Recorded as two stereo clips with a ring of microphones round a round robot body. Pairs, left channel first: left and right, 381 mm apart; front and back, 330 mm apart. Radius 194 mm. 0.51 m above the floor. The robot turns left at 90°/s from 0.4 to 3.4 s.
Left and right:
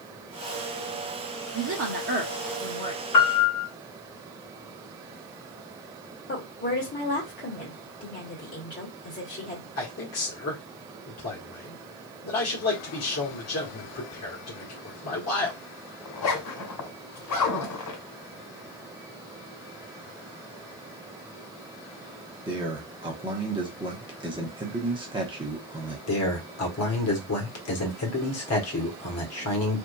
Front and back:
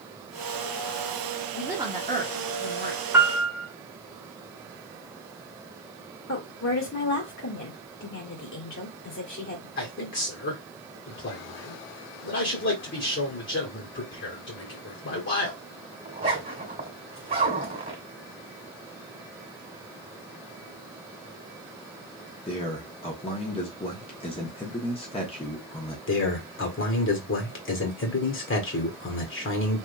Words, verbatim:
You live on the earth, don't worry. But where does my laugh come in? Demanded the angel, as if she had... I think, sir, replied Elaine, that I should like to be shown the gentleman prepared to make it worth my while. There, outlined as black as an ebony statue on that... There, outlined as black as an ebony statue on that shining...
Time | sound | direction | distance
1.5 | a woman speaking | 85° right | 1.3 m
3.1 | a piano | 100° left | 1.7 m
6.3 | a woman speaking | 40° left | 1.7 m
9.8 | a man speaking | 45° left | 1.7 m
16.1 | a zipper | 110° left | 2.5 m
22.5 | a man speaking | 40° right | 1.1 m
26.1 | a man speaking | 45° left | 1.7 m